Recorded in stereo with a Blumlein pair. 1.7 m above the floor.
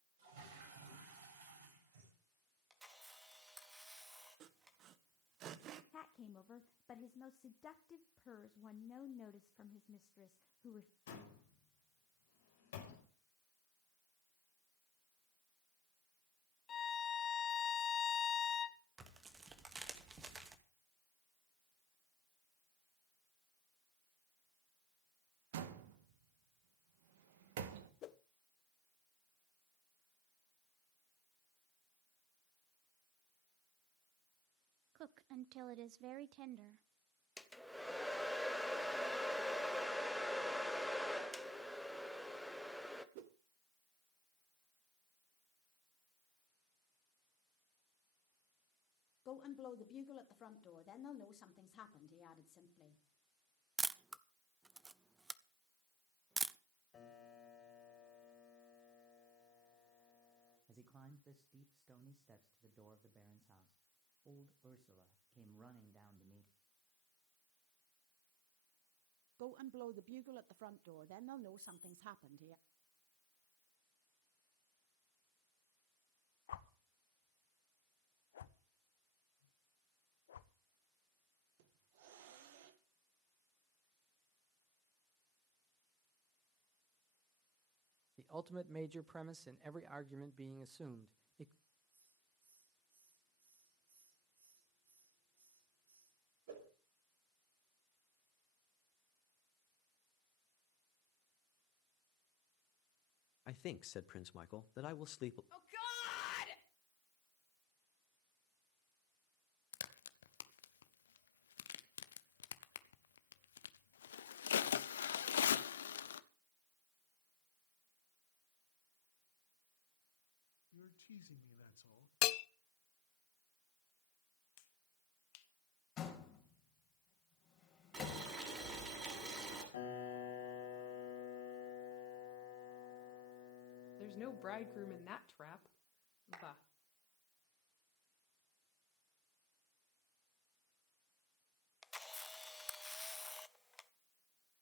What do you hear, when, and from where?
0.2 s a toilet flushing: 50° right, 9 m
2.7 s a camera shutter: 10° right, 3.5 m
4.4 s sawing: 35° right, 1.2 m
5.9 s a woman speaking: 25° left, 1.1 m
11.1 s a door slam: 60° left, 5.5 m
16.7 s a violin: 25° left, 1.2 m
19.0 s tearing paper: 20° right, 2.5 m
25.5 s a door slam: 55° right, 1.6 m
28.0 s a whoosh: 30° left, 0.9 m
35.0 s a woman speaking: 40° right, 0.6 m
37.4 s a hair dryer: straight ahead, 1.3 m
43.1 s a whoosh: 45° right, 1.2 m
49.2 s a woman speaking: 30° left, 3 m
53.8 s a camera shutter: 15° right, 0.8 m
56.9 s a piano: 25° left, 4 m
60.7 s a man speaking: 20° right, 1.7 m
69.4 s a woman speaking: 50° right, 0.6 m
71.6 s keys jangling: 65° left, 3.5 m
76.5 s a whoosh: 65° left, 0.9 m
81.6 s a hiss: 50° right, 1.7 m
88.2 s a man speaking: 15° right, 0.8 m
91.6 s a hiss: 60° right, 7.5 m
96.5 s a whoosh: 55° right, 5.5 m
103.5 s a man speaking: 35° left, 0.7 m
105.5 s a shout: 40° left, 2 m
109.7 s a crack: 65° left, 0.9 m
120.7 s a man speaking: 65° left, 1.2 m
122.2 s a bell: 45° left, 0.5 m
124.6 s a finger snap: 50° left, 1.5 m
126.0 s a door slam: 30° left, 5 m
127.9 s boiling: 20° right, 8.5 m
129.7 s a piano: 60° left, 3.5 m
134.0 s a woman speaking: 30° left, 1.9 m
136.3 s a clap: 40° right, 4 m
141.8 s a camera shutter: 5° left, 0.8 m